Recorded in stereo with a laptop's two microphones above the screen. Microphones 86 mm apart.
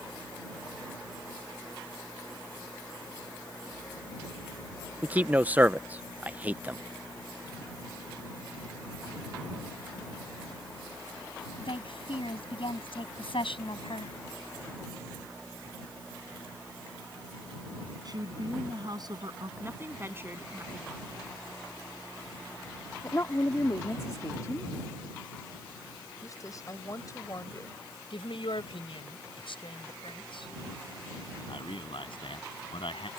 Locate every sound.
5.0 s a man speaking: 20° right (ahead or behind)
11.6 s a woman speaking: 85° left
18.1 s a woman speaking: 50° right (ahead or behind)
19.6 s a woman speaking: 25° right (ahead or behind)
23.0 s a woman speaking: 40° left (ahead or behind)
26.2 s a woman speaking: 40° left (ahead or behind)
28.1 s a woman speaking: 85° left
31.5 s a man speaking: 80° left